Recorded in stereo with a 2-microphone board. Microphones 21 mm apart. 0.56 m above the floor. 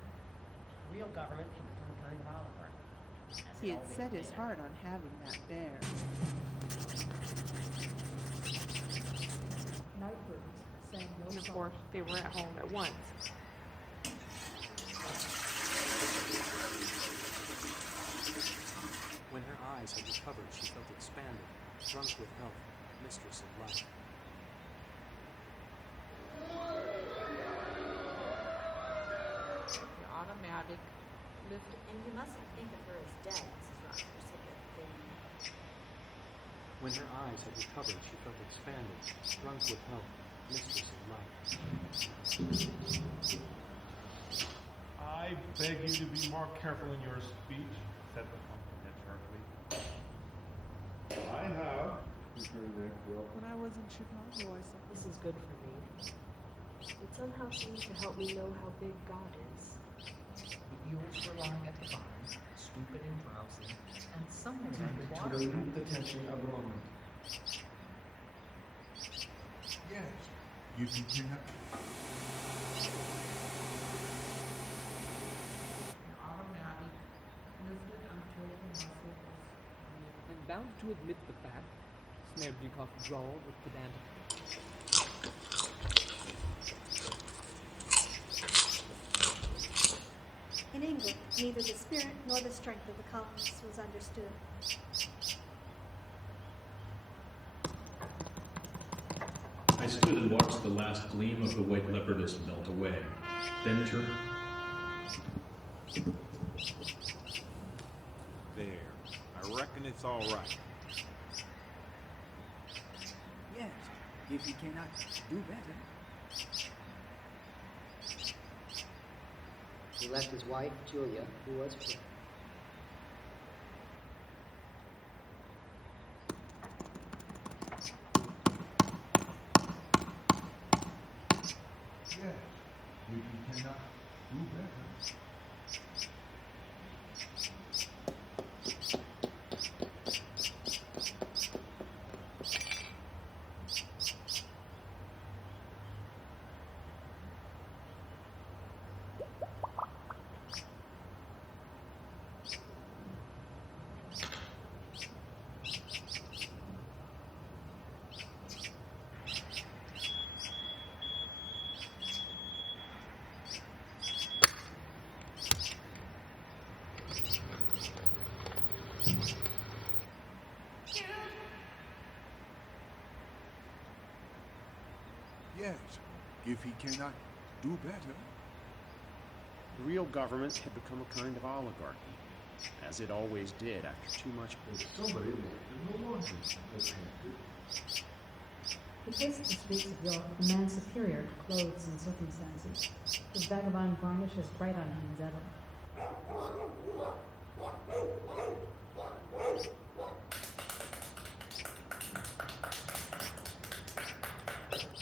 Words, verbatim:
Real government can become kind of Oliver. He had set his heart on having that bear. And of course, they were at home at once. When her eyes had recovered, she felt expanded, drunk with health, mistress of life. The automatic lift. And you mustn't think of her as dead, Missus Rogers said that thing. When her eyes had recovered, she felt expanded, drunk with health, mistress of life. I beg you to be more careful in your speech, said the pumpkinhead sharply. I have, returned Rick. Well, when I was in Chicago, I said, this is good for me. It somehow seems to help me know how big God is. The eels were lying at the bottom, stupid and drowsy, and somewhere underwater. To relieve the tension of the moment. Yes, you can hear that. Automatic, lifted until the muscle was. I'm bound to admit the fact, Smerdlikoff drawled with pedantic. In England, neither the spirit nor the strength of the colonists was understood. I stood and watched the last gleam of the white leopardess melt away, then turned. There. I reckon it's all right. Yes, if you cannot do better. He left his wife, Julia, who was free. Yes, if you cannot do better. Yes, if he cannot do better. The real government had become a kind of oligarchy, as it always did after too much business. Somebody wanted no longer. The case speaks of York, the man superior to clothes and circumstances. His vagabond varnish is bright on him as ever.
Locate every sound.
0.8 s a man speaking: 15° right (ahead or behind), 3.5 m; by 4.6 s 55° right (ahead or behind), 5 m
3.6 s a woman speaking: 20° left (ahead or behind), 0.8 m
5.8 s writing: 25° right (ahead or behind), 0.5 m
9.9 s a woman speaking: 5° left (ahead or behind), 2.5 m
11.3 s a woman speaking: 45° right (ahead or behind), 1.0 m
14.0 s a toilet flushing: 25° right (ahead or behind), 0.7 m
19.3 s a man speaking: 10° right (ahead or behind), 1.4 m
26.1 s laughter: 60° left (ahead or behind), 4 m
30.0 s a woman speaking: 65° right (ahead or behind), 1.9 m
31.9 s a woman speaking: 10° left (ahead or behind), 2.5 m
36.8 s a man speaking: 55° right (ahead or behind), 1.5 m
41.5 s footsteps: 75° right (ahead or behind), 8.5 m; by 44.5 s 80° right, 8.5 m
45.0 s a man speaking: 40° left (ahead or behind), 3 m
49.7 s hammering: 50° right (ahead or behind), 6 m
51.2 s a man speaking: 55° right (ahead or behind), 9 m
53.3 s a woman speaking: 30° left (ahead or behind), 0.9 m
54.9 s a woman speaking: 60° right (ahead or behind), 2.5 m
60.7 s a woman speaking: 50° right (ahead or behind), 3 m
64.7 s a man speaking: 60° right (ahead or behind), 4.5 m
69.8 s a man speaking: 25° left (ahead or behind), 4.5 m
71.5 s a hair dryer: centre (ahead or behind), 1.3 m
76.0 s a woman speaking: 20° right (ahead or behind), 6 m
80.3 s a man speaking: 15° left (ahead or behind), 0.9 m
84.3 s chewing: 25° left (ahead or behind), 1.2 m
90.7 s a woman speaking: 30° right (ahead or behind), 1.9 m
97.6 s typing on a keyboard: 75° right (ahead or behind), 1.3 m
99.8 s a man speaking: 5° right (ahead or behind), 9 m
103.0 s a trumpet: 5° right (ahead or behind), 7.5 m
105.2 s footsteps: 45° left (ahead or behind), 0.9 m; by 108.7 s 10° right (ahead or behind), 2 m
108.5 s a man speaking: 5° left (ahead or behind), 0.8 m
113.5 s a man speaking: 10° left (ahead or behind), 1.2 m
120.0 s a man speaking: 55° left (ahead or behind), 2 m
126.3 s typing on a keyboard: 40° left (ahead or behind), 0.7 m
132.1 s a man speaking: 75° right (ahead or behind), 3 m
138.1 s running footsteps: 15° left (ahead or behind), 1.1 m; by 142.4 s 45° left (ahead or behind), 2 m
142.5 s cutlery clinking: 50° right (ahead or behind), 0.6 m
149.2 s a pop: centre (ahead or behind), 0.8 m
154.2 s a dropped coin: 85° right, 5 m
160.0 s an alarm: 80° right, 7 m
164.4 s a sliding door: 60° left (ahead or behind), 0.6 m
169.1 s a cupboard door: 60° left (ahead or behind), 2.5 m
170.9 s singing: 20° left (ahead or behind), 2.5 m
175.5 s a man speaking: 15° left (ahead or behind), 0.6 m
179.8 s a man speaking: 20° left (ahead or behind), 0.8 m
184.7 s a man speaking: 80° right, 6.5 m
189.1 s a woman speaking: 5° right (ahead or behind), 2.5 m
196.0 s a dog barking: 20° left (ahead or behind), 2.5 m
200.3 s a clap: 15° left (ahead or behind), 2.5 m